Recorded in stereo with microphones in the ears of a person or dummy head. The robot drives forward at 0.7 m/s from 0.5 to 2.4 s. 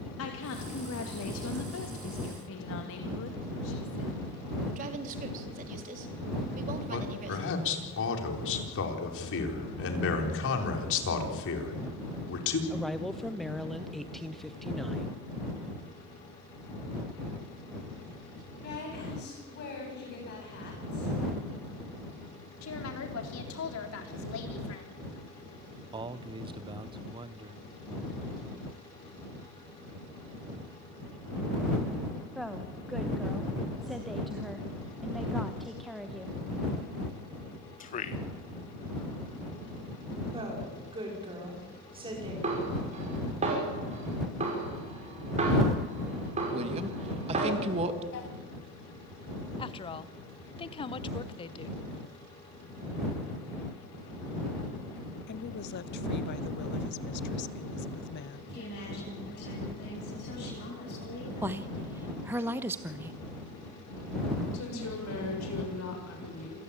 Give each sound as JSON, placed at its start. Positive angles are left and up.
{"t": 0.2, "sound": "a woman speaking", "side_deg": 75, "distance_m": 2.0}
{"t": 4.8, "sound": "a woman speaking", "side_deg": -40, "distance_m": 3.5}
{"t": 6.9, "sound": "a man speaking", "side_deg": 70, "distance_m": 4.0}
{"t": 12.7, "sound": "a woman speaking", "side_deg": 0, "distance_m": 0.8}
{"t": 18.6, "sound": "a woman speaking", "side_deg": 50, "distance_m": 9.5}
{"t": 22.6, "sound": "a woman speaking", "side_deg": 75, "distance_m": 3.5}
{"t": 25.9, "sound": "a man speaking", "side_deg": -25, "distance_m": 0.9}
{"t": 32.4, "sound": "a woman speaking", "side_deg": 0, "distance_m": 1.1}
{"t": 37.8, "sound": "a man speaking", "side_deg": 40, "distance_m": 1.6}
{"t": 40.3, "sound": "a woman speaking", "side_deg": -25, "distance_m": 6.0}
{"t": 42.4, "sound": "a snare drum", "side_deg": -35, "distance_m": 5.5}
{"t": 46.5, "sound": "a woman speaking", "side_deg": -35, "distance_m": 2.5}
{"t": 48.1, "sound": "a drawer", "side_deg": 60, "distance_m": 3.0}
{"t": 49.6, "sound": "a woman speaking", "side_deg": 30, "distance_m": 1.1}
{"t": 55.3, "sound": "a woman speaking", "side_deg": 55, "distance_m": 0.7}
{"t": 58.5, "sound": "a woman speaking", "side_deg": 50, "distance_m": 10.0}
{"t": 61.4, "sound": "a woman speaking", "side_deg": -10, "distance_m": 1.3}
{"t": 64.5, "sound": "a woman speaking", "side_deg": 80, "distance_m": 8.0}